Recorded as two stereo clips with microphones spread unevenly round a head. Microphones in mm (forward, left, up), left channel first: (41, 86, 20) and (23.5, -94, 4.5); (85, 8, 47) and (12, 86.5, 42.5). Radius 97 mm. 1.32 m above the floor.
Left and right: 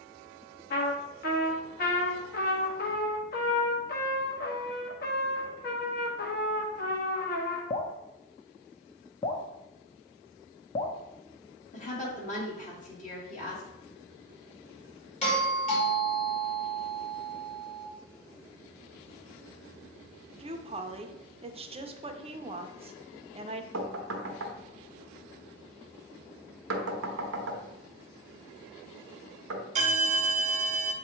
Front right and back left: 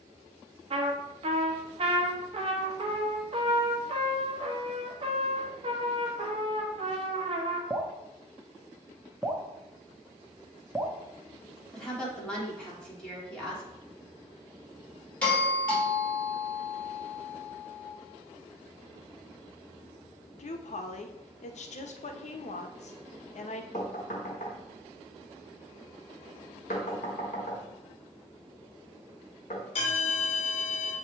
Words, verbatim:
And how about the money pouncing deer, he asked. Do, Polly. It's just what he wants, and I...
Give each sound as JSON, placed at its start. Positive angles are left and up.
{"t": 0.7, "sound": "a trumpet", "azimuth_deg": 110, "distance_m": 1.0}
{"t": 7.7, "sound": "dripping", "azimuth_deg": 55, "distance_m": 0.7}
{"t": 11.7, "sound": "a woman speaking", "azimuth_deg": 35, "distance_m": 3.0}
{"t": 15.2, "sound": "a doorbell", "azimuth_deg": 30, "distance_m": 3.5}
{"t": 20.4, "sound": "a woman speaking", "azimuth_deg": -35, "distance_m": 0.9}
{"t": 23.7, "sound": "knocking", "azimuth_deg": -90, "distance_m": 0.9}
{"t": 29.8, "sound": "a bell", "azimuth_deg": -50, "distance_m": 1.0}